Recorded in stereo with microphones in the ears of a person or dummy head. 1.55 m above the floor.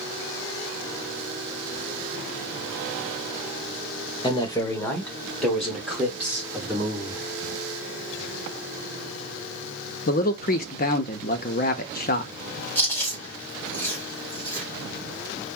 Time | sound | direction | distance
4.2 | a man speaking | 30° left (ahead or behind) | 1.0 m
10.1 | a man speaking | 45° left (ahead or behind) | 0.6 m
12.8 | chewing | 15° left (ahead or behind) | 1.3 m